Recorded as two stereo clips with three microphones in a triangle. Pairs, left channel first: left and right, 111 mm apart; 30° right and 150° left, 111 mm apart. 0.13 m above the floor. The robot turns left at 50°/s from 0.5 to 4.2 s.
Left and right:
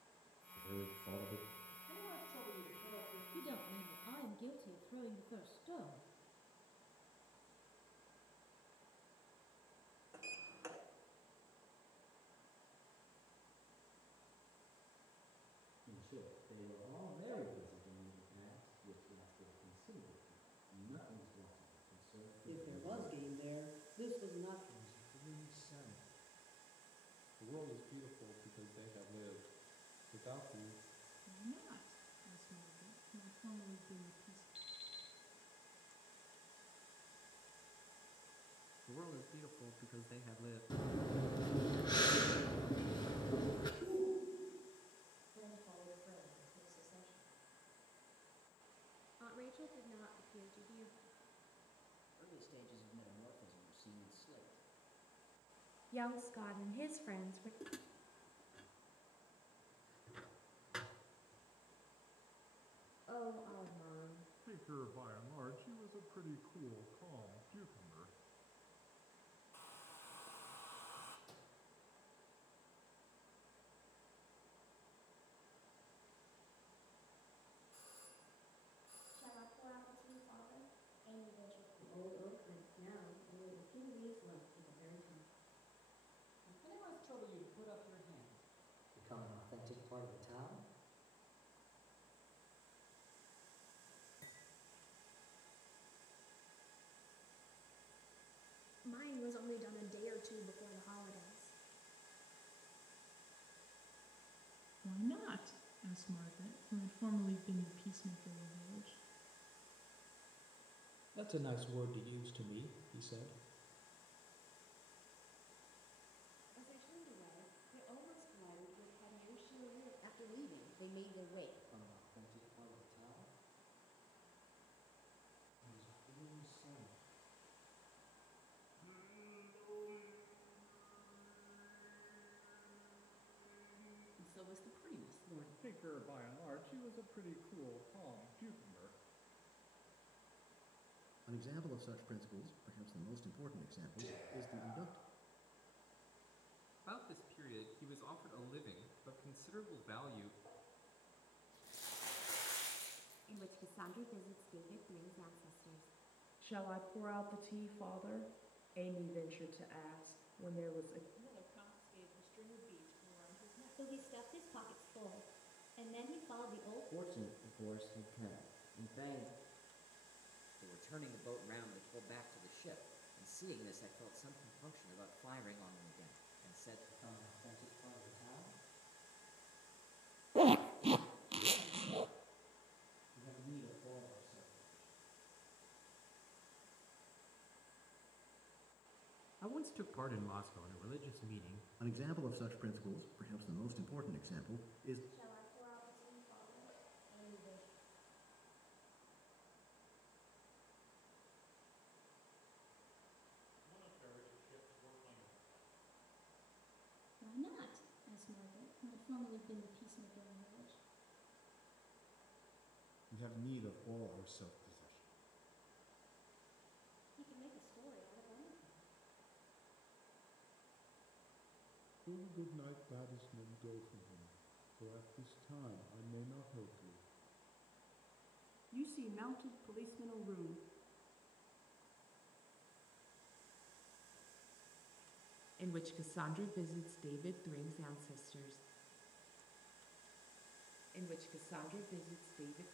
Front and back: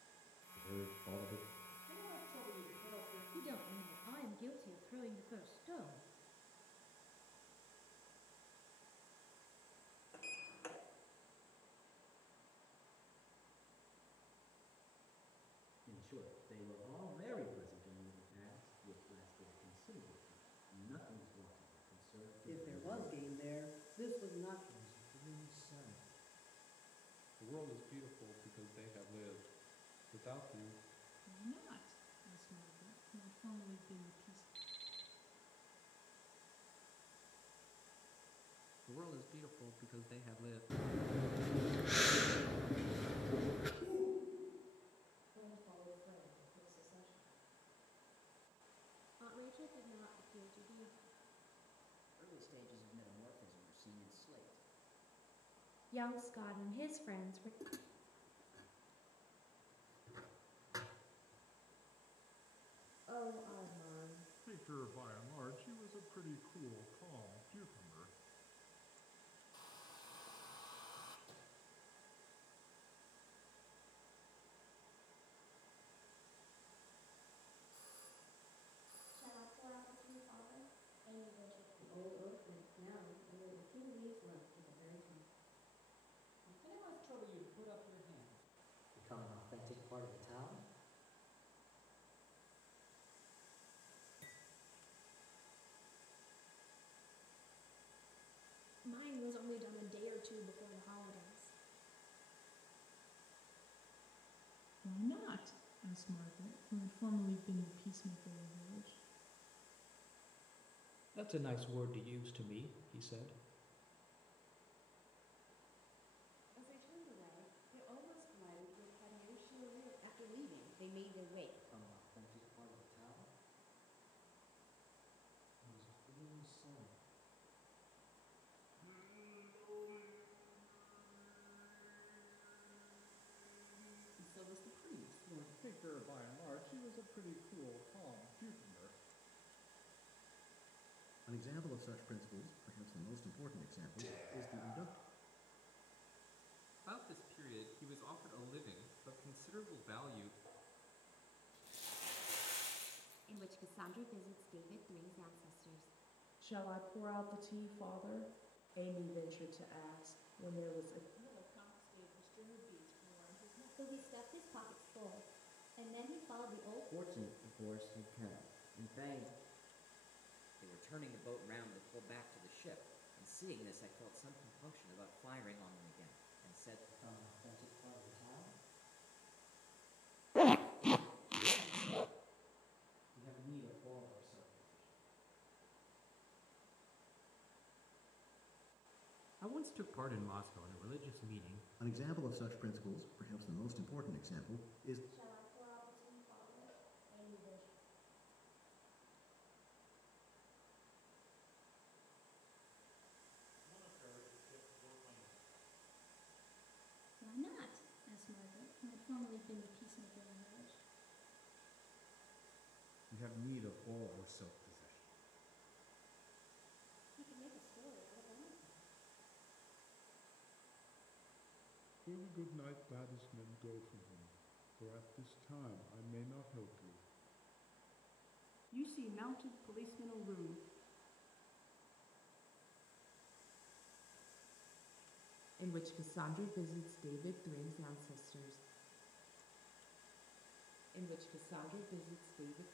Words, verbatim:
Have you ever thought of it? Can I trouble you to get off your... You don't mean that I am guilty of throwing the first stone? In short, they were all very pleasant during the past, which lasted a considerable time. Nothing was wanting to concern. If there was game there, this was not really so. The world is beautiful because they have lived. Without you... Why not? Asked Margaret, who had formerly been the peace. The world is beautiful because they have lived. Friend followed friend in quick succession. Aunt Rachel did not appear to be her. Early stages of metamorphism were seen in Slate. Young Scott and his friends were... Oh, Armand. Take her by and large, she was a pretty cool, calm cucumber. Shall I pour out the tea, Father? Amy ventured. The old oak went down, and there were a few leaves left at the very top. Can anyone trouble you to put up your hand? Become an authentic part of the town? Mine was only done a day or two before the holidays. Why not? Asked Margaret, who had formerly been the peacemaker in the village. That's a nice word to use to me, he said. As they turned away, they almost glided with had no sure after leaving. They made their way from an authentic part of the town. It was a feeling silent. And so was the priest, Lord. I think her, by and large, she was a pretty cool, calm cucumber. An example of such principles, perhaps the most important example, is the inductor. About this period, he was offered a living, but considerable value, in which Cassandra visits David Green's ancestors. Shall I pour out the tea, Father? Amy ventured to ask when there was a... Miller confiscated the string of beads from around his neck. So he stuffed his pockets full, and then he followed the old... Fortune, of course, had come. In vain. They were turning the boat round to pull back to the ship, and seeing this, I felt some compunction about firing on them again, and said, "Become an authentic part of the town? We have need of all our service. I once took part in Moscow in a religious meeting. An example of such principles, perhaps the most important example, is... Shall I pour out the tea, Father? Amy wished. Why not? Asked Margaret, who had formerly been the peacemaker in the village. We have need of all our self-possession. You can make a story out of anything. Will the good knight Badisman go from him, for at this time I may not help you. You see mounted policemen O'Roon. In which Cassandra visits David Thring's ancestors. In which Cassandra visits David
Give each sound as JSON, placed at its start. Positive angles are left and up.
{"t": 0.6, "sound": "a man speaking", "azimuth_deg": -85, "distance_m": 2.5}
{"t": 1.9, "sound": "a man speaking", "azimuth_deg": 165, "distance_m": 8.5}
{"t": 3.3, "sound": "a woman speaking", "azimuth_deg": 115, "distance_m": 2.0}
{"t": 10.1, "sound": "a sliding door", "azimuth_deg": -65, "distance_m": 1.5}
{"t": 15.9, "sound": "a man speaking", "azimuth_deg": -120, "distance_m": 7.5}
{"t": 22.5, "sound": "a man speaking", "azimuth_deg": -95, "distance_m": 2.5}
{"t": 24.7, "sound": "a man speaking", "azimuth_deg": 170, "distance_m": 3.0}
{"t": 27.4, "sound": "a man speaking", "azimuth_deg": -130, "distance_m": 2.5}
{"t": 31.3, "sound": "a woman speaking", "azimuth_deg": -120, "distance_m": 1.3}
{"t": 34.5, "sound": "an alarm clock", "azimuth_deg": -115, "distance_m": 6.0}
{"t": 38.9, "sound": "a man speaking", "azimuth_deg": 40, "distance_m": 1.2}
{"t": 40.7, "sound": "breathing", "azimuth_deg": 60, "distance_m": 2.5}
{"t": 43.8, "sound": "a shout", "azimuth_deg": -95, "distance_m": 2.5}
{"t": 45.4, "sound": "a woman speaking", "azimuth_deg": 175, "distance_m": 6.5}
{"t": 49.2, "sound": "a woman speaking", "azimuth_deg": -175, "distance_m": 1.9}
{"t": 52.2, "sound": "a man speaking", "azimuth_deg": 95, "distance_m": 3.0}
{"t": 55.9, "sound": "a woman speaking", "azimuth_deg": 25, "distance_m": 2.0}
{"t": 57.6, "sound": "dishes clattering", "azimuth_deg": -170, "distance_m": 1.1}
{"t": 63.1, "sound": "a woman speaking", "azimuth_deg": 120, "distance_m": 3.0}
{"t": 64.5, "sound": "a man speaking", "azimuth_deg": -85, "distance_m": 1.2}
{"t": 69.5, "sound": "a hair dryer", "azimuth_deg": 20, "distance_m": 1.5}
{"t": 71.3, "sound": "a microwave", "azimuth_deg": 180, "distance_m": 4.0}
{"t": 77.7, "sound": "a doorbell", "azimuth_deg": 105, "distance_m": 5.0}
{"t": 79.1, "sound": "a woman speaking", "azimuth_deg": 105, "distance_m": 5.5}
{"t": 81.8, "sound": "a woman speaking", "azimuth_deg": 105, "distance_m": 8.5}
{"t": 86.6, "sound": "a man speaking", "azimuth_deg": 135, "distance_m": 5.5}
{"t": 89.0, "sound": "a man speaking", "azimuth_deg": -145, "distance_m": 8.0}
{"t": 94.2, "sound": "cutlery clinking", "azimuth_deg": 145, "distance_m": 2.5}
{"t": 98.8, "sound": "a woman speaking", "azimuth_deg": 140, "distance_m": 1.9}
{"t": 104.8, "sound": "a woman speaking", "azimuth_deg": -15, "distance_m": 1.8}
{"t": 111.2, "sound": "a woman speaking", "azimuth_deg": -130, "distance_m": 2.5}
{"t": 116.5, "sound": "a woman speaking", "azimuth_deg": 85, "distance_m": 4.0}
{"t": 120.0, "sound": "a woman speaking", "azimuth_deg": 130, "distance_m": 2.5}
{"t": 121.6, "sound": "a man speaking", "azimuth_deg": -135, "distance_m": 6.5}
{"t": 125.6, "sound": "a man speaking", "azimuth_deg": 105, "distance_m": 5.0}
{"t": 128.8, "sound": "singing", "azimuth_deg": 115, "distance_m": 3.0}
{"t": 134.2, "sound": "a woman speaking", "azimuth_deg": -175, "distance_m": 2.5}
{"t": 135.6, "sound": "a man speaking", "azimuth_deg": 20, "distance_m": 2.5}
{"t": 141.3, "sound": "a man speaking", "azimuth_deg": -75, "distance_m": 1.5}
{"t": 144.0, "sound": "whispering", "azimuth_deg": 60, "distance_m": 6.5}
{"t": 146.9, "sound": "a man speaking", "azimuth_deg": 120, "distance_m": 1.7}
{"t": 150.4, "sound": "crumpling", "azimuth_deg": 145, "distance_m": 7.0}
{"t": 153.3, "sound": "a woman speaking", "azimuth_deg": 60, "distance_m": 1.4}
{"t": 156.4, "sound": "a woman speaking", "azimuth_deg": 15, "distance_m": 2.0}
{"t": 161.2, "sound": "a woman speaking", "azimuth_deg": -165, "distance_m": 4.0}
{"t": 163.8, "sound": "a woman speaking", "azimuth_deg": 100, "distance_m": 3.0}
{"t": 166.9, "sound": "a man speaking", "azimuth_deg": 110, "distance_m": 2.5}
{"t": 170.6, "sound": "a man speaking", "azimuth_deg": 35, "distance_m": 1.9}
{"t": 176.9, "sound": "a man speaking", "azimuth_deg": 135, "distance_m": 9.0}
{"t": 180.3, "sound": "a zipper", "azimuth_deg": -115, "distance_m": 0.6}
{"t": 183.2, "sound": "a man speaking", "azimuth_deg": 80, "distance_m": 8.5}
{"t": 189.4, "sound": "a man speaking", "azimuth_deg": 120, "distance_m": 1.5}
{"t": 191.8, "sound": "a man speaking", "azimuth_deg": -50, "distance_m": 1.7}
{"t": 195.1, "sound": "a woman speaking", "azimuth_deg": 110, "distance_m": 5.5}
{"t": 196.7, "sound": "a cowbell", "azimuth_deg": 45, "distance_m": 7.0}
{"t": 203.7, "sound": "a man speaking", "azimuth_deg": 100, "distance_m": 8.0}
{"t": 207.2, "sound": "a woman speaking", "azimuth_deg": -130, "distance_m": 2.0}
{"t": 213.1, "sound": "a man speaking", "azimuth_deg": 100, "distance_m": 1.7}
{"t": 217.2, "sound": "a woman speaking", "azimuth_deg": 60, "distance_m": 3.0}
{"t": 222.1, "sound": "a man speaking", "azimuth_deg": -115, "distance_m": 1.8}
{"t": 228.7, "sound": "a woman speaking", "azimuth_deg": -75, "distance_m": 1.6}
{"t": 235.6, "sound": "a woman speaking", "azimuth_deg": 5, "distance_m": 1.7}
{"t": 240.9, "sound": "a woman speaking", "azimuth_deg": 175, "distance_m": 2.0}